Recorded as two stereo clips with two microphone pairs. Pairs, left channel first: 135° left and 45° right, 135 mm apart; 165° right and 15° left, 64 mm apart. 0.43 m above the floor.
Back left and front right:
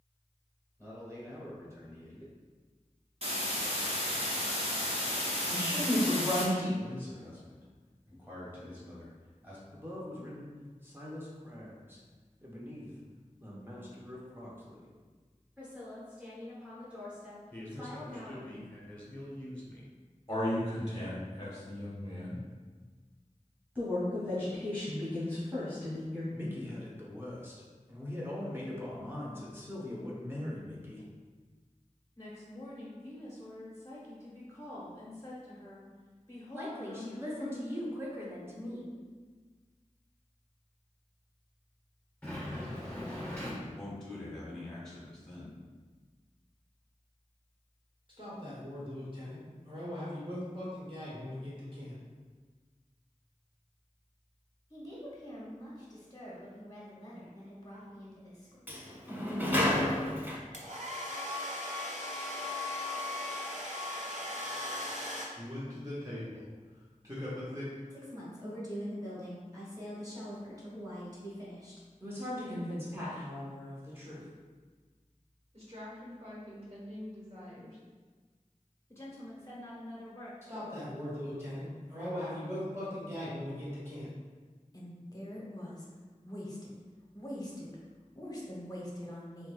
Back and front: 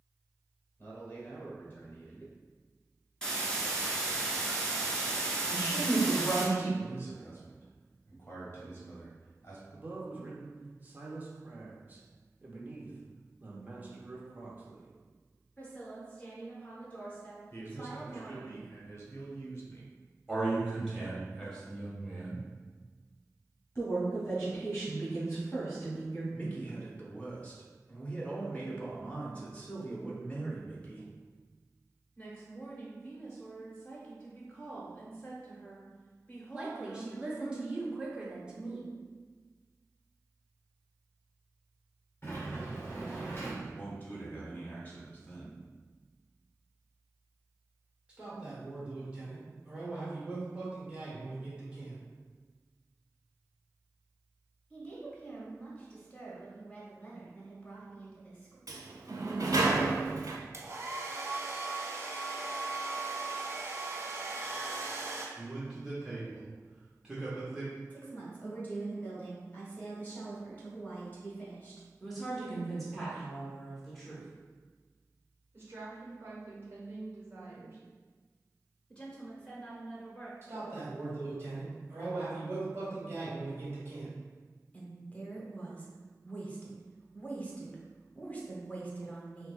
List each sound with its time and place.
0.8 s a man speaking: 110° right, 1.8 m
3.2 s a hiss: 85° right, 1.0 m
5.5 s a woman speaking: 115° right, 1.5 m
6.8 s a man speaking: 120° right, 1.8 m
9.7 s a man speaking: 5° left, 0.8 m
15.6 s a woman speaking: 120° right, 1.0 m
17.5 s a man speaking: 150° right, 1.2 m
20.3 s a man speaking: 100° left, 1.3 m
23.8 s a woman speaking: 115° right, 1.9 m
26.3 s a man speaking: 110° right, 0.9 m
32.2 s a woman speaking: 150° left, 0.8 m
36.5 s a woman speaking: 25° right, 0.7 m
42.2 s a sliding door: 145° right, 1.7 m
43.6 s a man speaking: 145° right, 1.4 m
48.1 s a man speaking: 45° right, 1.5 m
54.7 s a woman speaking: 145° left, 0.9 m
58.7 s a sliding door: 30° left, 0.6 m
60.5 s a hair dryer: 20° right, 0.6 m
65.4 s a man speaking: 50° right, 0.8 m
67.9 s a woman speaking: 105° right, 1.8 m
72.0 s a woman speaking: 85° right, 1.0 m
75.5 s a woman speaking: 20° right, 1.3 m
78.9 s a woman speaking: 160° left, 0.9 m
80.4 s a man speaking: 20° left, 1.8 m
84.7 s a woman speaking: 160° left, 0.8 m